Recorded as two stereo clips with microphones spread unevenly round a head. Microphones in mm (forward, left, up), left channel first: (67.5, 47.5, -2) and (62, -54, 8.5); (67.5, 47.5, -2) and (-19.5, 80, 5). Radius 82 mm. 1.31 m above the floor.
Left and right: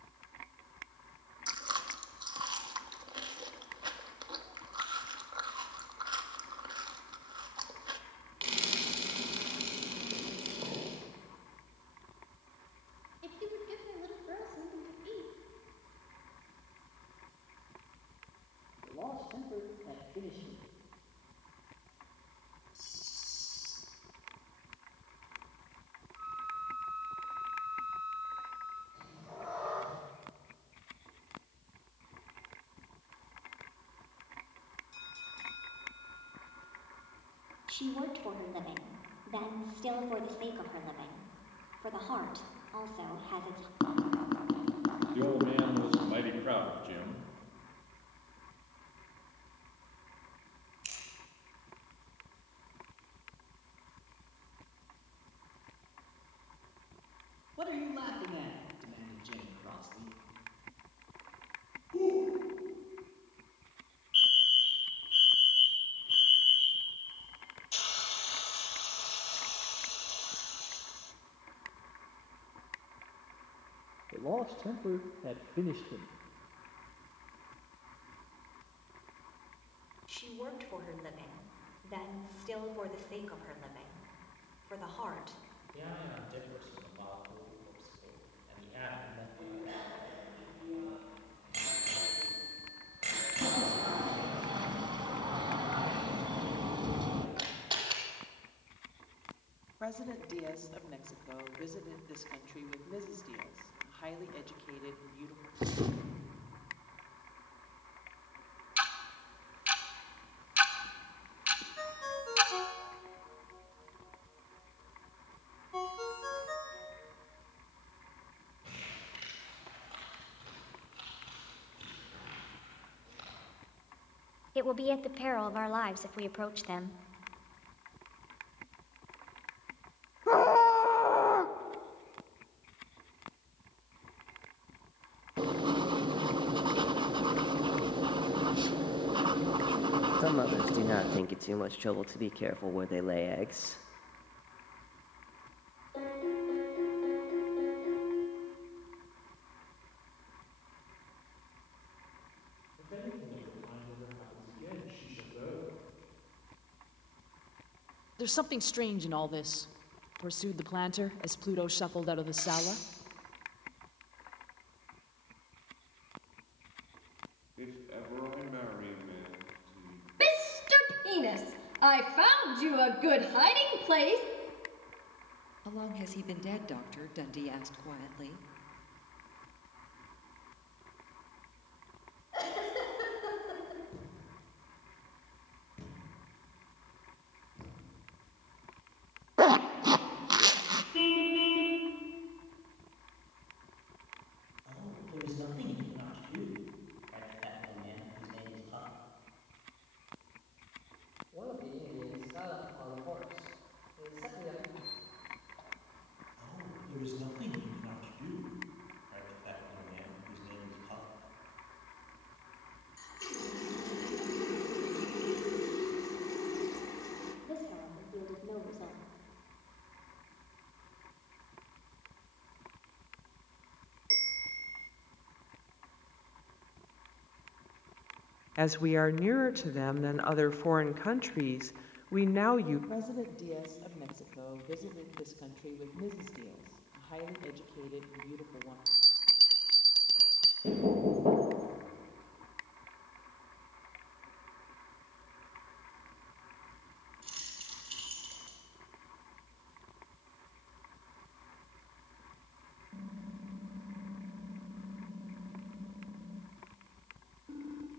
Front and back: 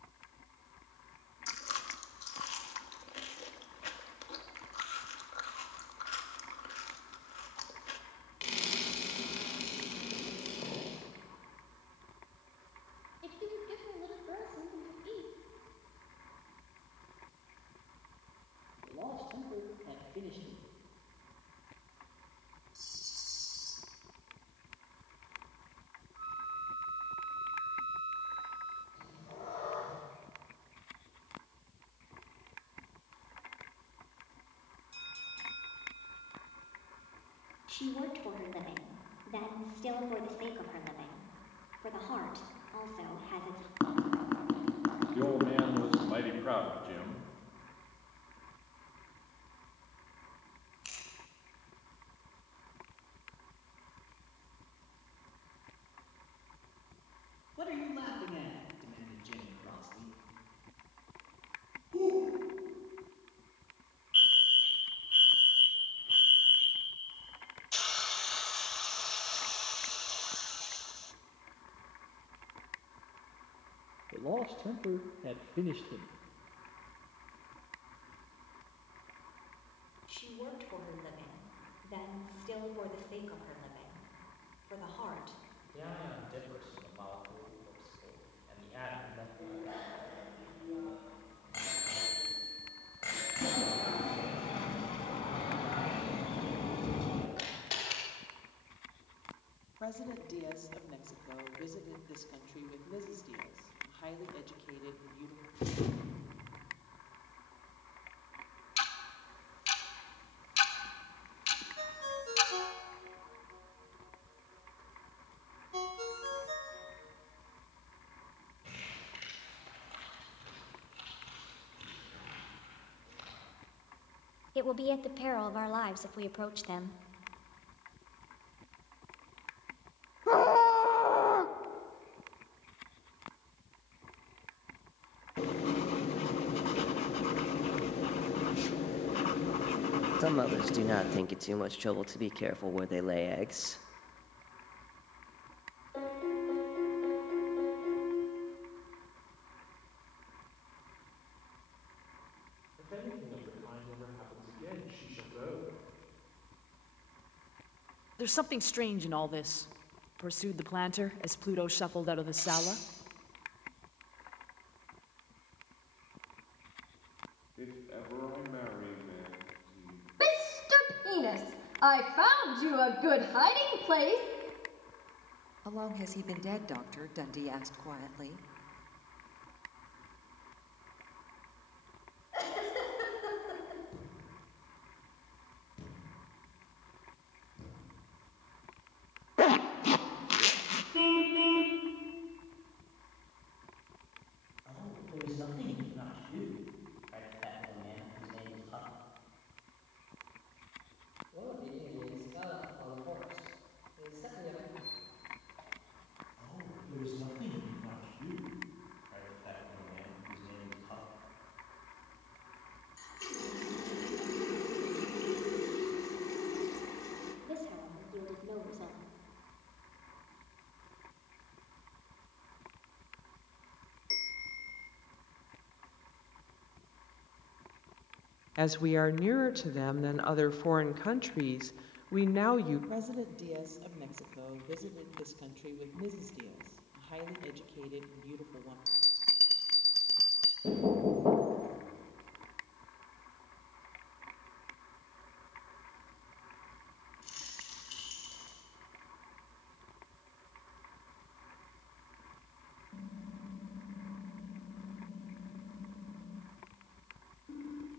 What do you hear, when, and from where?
1.5 s chewing: 50° right, 1.5 m
8.4 s frying: 65° right, 5.5 m
13.2 s a woman speaking: 140° right, 4.5 m
18.9 s a man speaking: 160° left, 3 m
22.8 s a rattle: 110° left, 5.5 m
26.2 s a flute: 175° right, 0.8 m
28.9 s a cat meowing: 15° right, 9.5 m
34.9 s a bell: 150° left, 1.8 m
37.7 s a woman speaking: 60° right, 3.5 m
43.8 s tapping: 45° left, 3 m
45.1 s a man speaking: 110° right, 3 m
50.8 s scissors: 115° right, 6 m
57.6 s a man speaking: 60° right, 4 m
61.9 s a shout: 135° left, 4 m
64.1 s a fire alarm: 85° left, 2 m
67.7 s a hiss: 65° left, 1.3 m
74.1 s a man speaking: 165° right, 0.7 m
80.1 s a woman speaking: 5° right, 5 m
85.7 s a man speaking: 110° right, 7 m
89.3 s a bicycle bell: 100° right, 5 m
93.4 s a sliding door: 65° right, 2 m
97.4 s a camera shutter: 55° right, 4.5 m
99.8 s a woman speaking: 5° left, 2.5 m
105.5 s a thud: 55° right, 1.7 m
108.8 s ticking: 20° right, 2 m
111.8 s a ringtone: straight behind, 3 m
118.6 s crumpling: 150° right, 7 m
124.5 s a woman speaking: 10° left, 1.4 m
130.3 s a scream: 25° left, 1.3 m
135.4 s writing: 50° right, 0.6 m
140.2 s a man speaking: 65° left, 0.5 m
145.9 s a piano: 55° left, 10 m
152.8 s a woman speaking: 85° left, 5.5 m
158.2 s a woman speaking: 45° left, 0.8 m
162.4 s cutlery clinking: 175° left, 4.5 m
167.6 s a man speaking: 85° right, 2.5 m
170.2 s a shout: 135° right, 1.0 m
175.7 s a woman speaking: 100° left, 1.5 m
182.3 s a giggle: 35° left, 6.5 m
183.9 s a thud: 15° left, 9.5 m
189.4 s a zipper: 50° right, 0.9 m
190.9 s a car horn: 105° left, 3 m
194.7 s a man speaking: 105° right, 8.5 m
201.3 s a man speaking: 170° right, 5 m
204.8 s a squeak: 55° left, 3.5 m
206.4 s a man speaking: 85° right, 7.5 m
213.0 s a running tap: 30° left, 3 m
217.4 s a woman speaking: 150° left, 3.5 m
224.1 s a bell: 70° right, 0.7 m
228.6 s a woman speaking: 20° left, 0.7 m
232.9 s a woman speaking: 150° left, 1.7 m
238.9 s a bell: 140° right, 0.6 m
240.6 s knocking: 140° right, 1.0 m
247.2 s keys jangling: 70° right, 4.5 m
252.9 s typing on a keyboard: 50° right, 2 m